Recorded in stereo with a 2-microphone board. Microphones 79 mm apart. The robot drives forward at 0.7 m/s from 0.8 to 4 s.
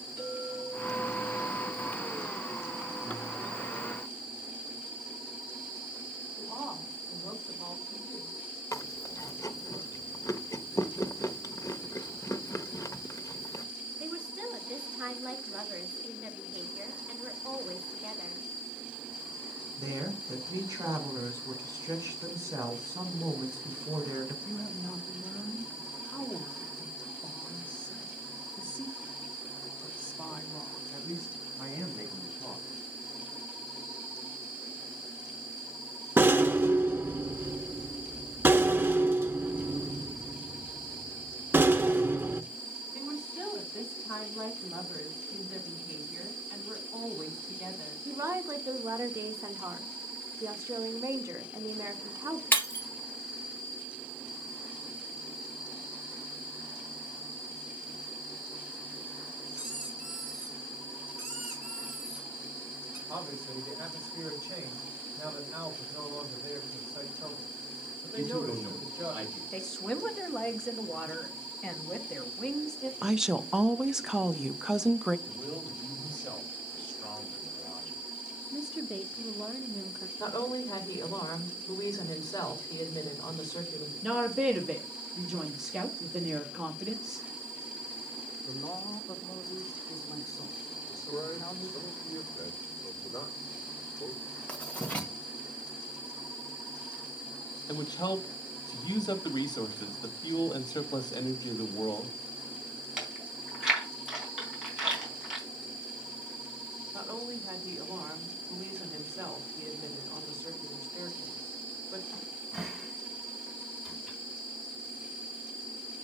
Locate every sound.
0.2 s a clink: 40° right (ahead or behind), 4 m; by 3.8 s 25° right (ahead or behind), 6 m
6.4 s a woman speaking: 20° right (ahead or behind), 4.5 m
8.7 s chewing: 45° left (ahead or behind), 0.7 m
14.0 s a woman speaking: 15° right (ahead or behind), 1.4 m
19.8 s a woman speaking: 40° right (ahead or behind), 3 m
24.4 s a woman speaking: 20° left (ahead or behind), 1.3 m
30.9 s a man speaking: 40° right (ahead or behind), 6 m
36.2 s a rattle: 30° right (ahead or behind), 0.6 m
42.9 s a woman speaking: 15° right (ahead or behind), 6 m
48.0 s a woman speaking: 35° right (ahead or behind), 1.0 m
52.5 s breaking glass: 25° left (ahead or behind), 3 m
59.5 s a squeak: 10° right (ahead or behind), 5.5 m
63.1 s a man speaking: 30° right (ahead or behind), 3.5 m
68.1 s a man speaking: 15° right (ahead or behind), 6.5 m
69.5 s a woman speaking: 10° left (ahead or behind), 1.2 m
73.0 s a woman speaking: 5° right (ahead or behind), 0.6 m
75.3 s a man speaking: 15° right (ahead or behind), 5 m
78.5 s a woman speaking: 10° right (ahead or behind), 0.6 m
80.2 s a woman speaking: 45° left (ahead or behind), 3 m
84.0 s a woman speaking: 5° right (ahead or behind), 1.2 m
88.5 s a man speaking: 50° left (ahead or behind), 1.1 m
90.9 s a man speaking: 45° left (ahead or behind), 3 m
94.5 s writing: 20° left (ahead or behind), 2 m
97.7 s a man speaking: 60° left (ahead or behind), 1.0 m
103.0 s chewing: 5° right (ahead or behind), 3.5 m
106.9 s a woman speaking: 30° right (ahead or behind), 1.6 m
112.1 s a cupboard door: centre (ahead or behind), 1.2 m